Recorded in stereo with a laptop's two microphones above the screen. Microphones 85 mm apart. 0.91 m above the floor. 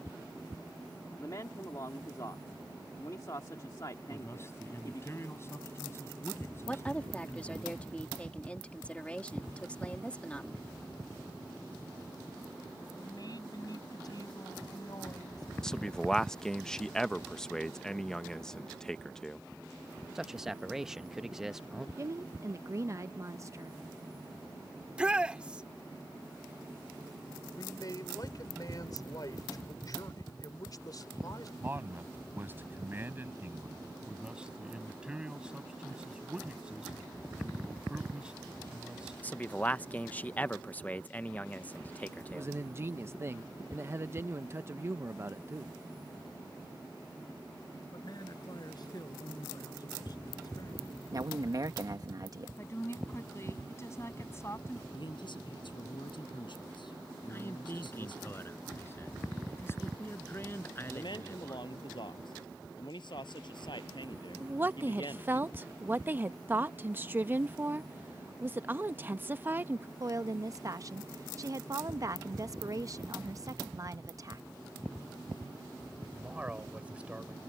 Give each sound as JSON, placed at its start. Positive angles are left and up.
{"t": 1.2, "sound": "a man speaking", "side_deg": 45}
{"t": 4.1, "sound": "a man speaking", "side_deg": 30}
{"t": 6.7, "sound": "a woman speaking", "side_deg": 15}
{"t": 12.9, "sound": "a woman speaking", "side_deg": 50}
{"t": 15.6, "sound": "a man speaking", "side_deg": 10}
{"t": 20.1, "sound": "a man speaking", "side_deg": -5}
{"t": 22.0, "sound": "a woman speaking", "side_deg": -35}
{"t": 24.8, "sound": "a shout", "side_deg": -15}
{"t": 27.5, "sound": "a man speaking", "side_deg": 50}
{"t": 31.6, "sound": "a man speaking", "side_deg": -25}
{"t": 34.1, "sound": "a man speaking", "side_deg": -10}
{"t": 39.2, "sound": "a man speaking", "side_deg": 20}
{"t": 42.3, "sound": "a man speaking", "side_deg": -30}
{"t": 47.9, "sound": "a man speaking", "side_deg": 50}
{"t": 51.1, "sound": "a man speaking", "side_deg": -50}
{"t": 52.6, "sound": "a woman speaking", "side_deg": 30}
{"t": 54.9, "sound": "a man speaking", "side_deg": 65}
{"t": 57.3, "sound": "a man speaking", "side_deg": 25}
{"t": 60.9, "sound": "a man speaking", "side_deg": 65}
{"t": 64.4, "sound": "a woman speaking", "side_deg": -25}
{"t": 70.0, "sound": "a woman speaking", "side_deg": -40}
{"t": 76.2, "sound": "a man speaking", "side_deg": -15}